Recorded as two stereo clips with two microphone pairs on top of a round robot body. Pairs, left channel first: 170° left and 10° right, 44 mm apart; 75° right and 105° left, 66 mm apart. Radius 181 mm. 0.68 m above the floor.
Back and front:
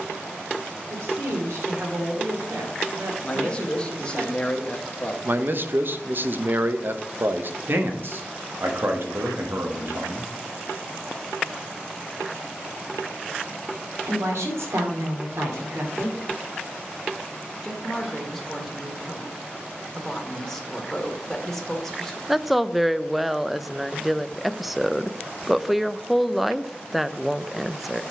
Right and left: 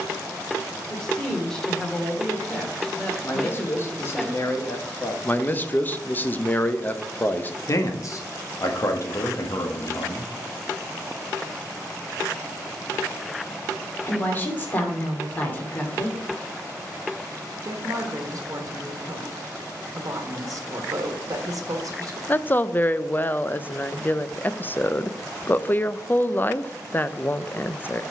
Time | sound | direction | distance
0.9 | a woman speaking | 5° left | 2.5 m
3.2 | a man speaking | 130° right | 1.4 m
5.2 | a man speaking | 15° right | 1.0 m
7.7 | a man speaking | 35° right | 1.5 m
14.1 | a woman speaking | 15° right | 2.5 m
17.6 | a woman speaking | 85° left | 1.5 m
22.3 | a woman speaking | 110° right | 0.6 m